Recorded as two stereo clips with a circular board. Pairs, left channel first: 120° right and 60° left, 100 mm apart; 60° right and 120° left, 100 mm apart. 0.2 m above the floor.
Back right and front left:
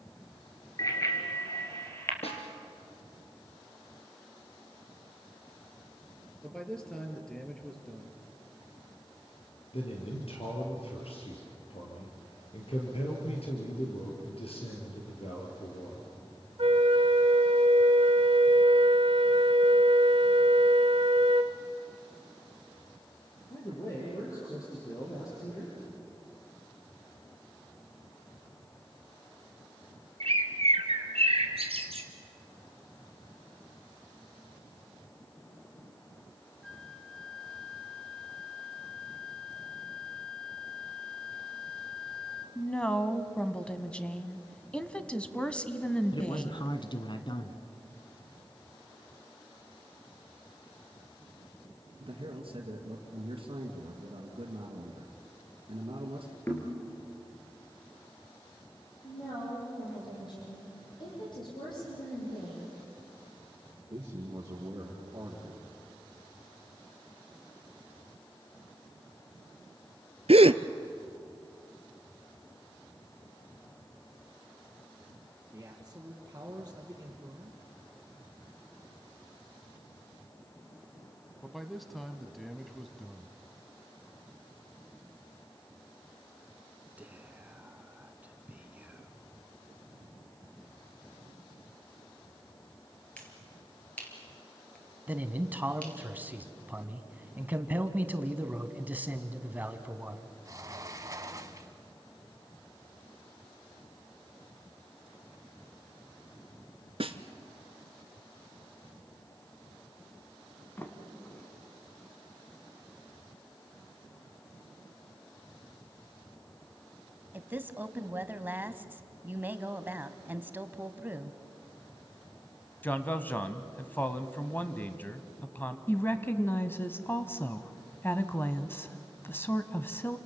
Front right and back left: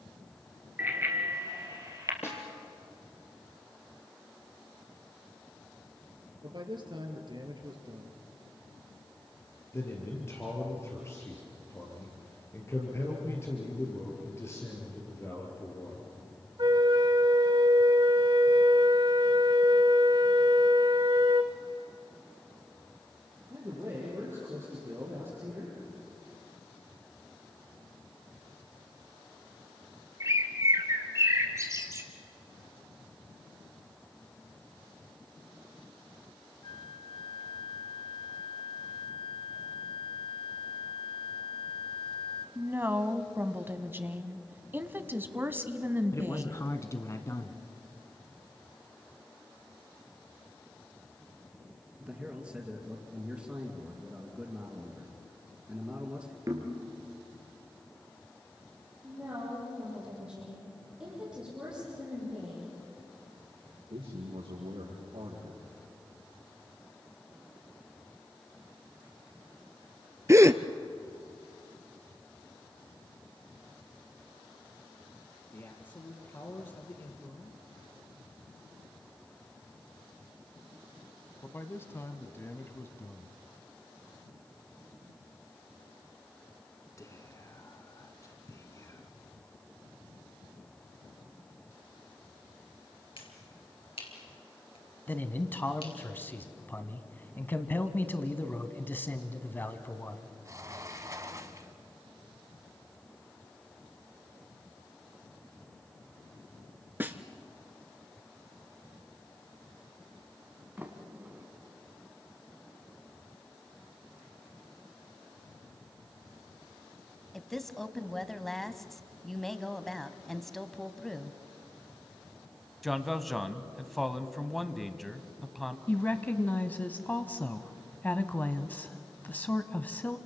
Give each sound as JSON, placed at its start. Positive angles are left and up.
{"t": 0.8, "sound": "a bicycle bell", "azimuth_deg": -170, "distance_m": 2.5}
{"t": 2.2, "sound": "a snare drum", "azimuth_deg": -125, "distance_m": 4.0}
{"t": 6.4, "sound": "a man speaking", "azimuth_deg": 155, "distance_m": 3.0}
{"t": 9.7, "sound": "a man speaking", "azimuth_deg": -120, "distance_m": 4.0}
{"t": 16.6, "sound": "a flute", "azimuth_deg": 85, "distance_m": 2.5}
{"t": 23.5, "sound": "a man speaking", "azimuth_deg": -175, "distance_m": 5.5}
{"t": 30.2, "sound": "a bird", "azimuth_deg": 65, "distance_m": 3.0}
{"t": 36.6, "sound": "a flute", "azimuth_deg": -35, "distance_m": 0.7}
{"t": 42.5, "sound": "a woman speaking", "azimuth_deg": 170, "distance_m": 1.1}
{"t": 46.1, "sound": "a man speaking", "azimuth_deg": -110, "distance_m": 1.6}
{"t": 52.0, "sound": "a man speaking", "azimuth_deg": 45, "distance_m": 2.5}
{"t": 56.5, "sound": "knocking", "azimuth_deg": 175, "distance_m": 3.5}
{"t": 59.0, "sound": "a woman speaking", "azimuth_deg": -160, "distance_m": 7.5}
{"t": 63.9, "sound": "a man speaking", "azimuth_deg": 115, "distance_m": 6.0}
{"t": 70.3, "sound": "a gasp", "azimuth_deg": 60, "distance_m": 0.7}
{"t": 75.5, "sound": "a man speaking", "azimuth_deg": -10, "distance_m": 2.5}
{"t": 81.4, "sound": "a man speaking", "azimuth_deg": -35, "distance_m": 1.2}
{"t": 87.0, "sound": "whispering", "azimuth_deg": -10, "distance_m": 2.0}
{"t": 93.2, "sound": "a finger snap", "azimuth_deg": -45, "distance_m": 4.0}
{"t": 95.1, "sound": "a man speaking", "azimuth_deg": -5, "distance_m": 1.3}
{"t": 100.5, "sound": "a sliding door", "azimuth_deg": 90, "distance_m": 1.1}
{"t": 107.0, "sound": "a snare drum", "azimuth_deg": 50, "distance_m": 1.1}
{"t": 110.8, "sound": "a sliding door", "azimuth_deg": 180, "distance_m": 2.0}
{"t": 117.3, "sound": "a woman speaking", "azimuth_deg": 25, "distance_m": 1.0}
{"t": 122.8, "sound": "a man speaking", "azimuth_deg": -150, "distance_m": 1.0}
{"t": 125.9, "sound": "a woman speaking", "azimuth_deg": -105, "distance_m": 1.0}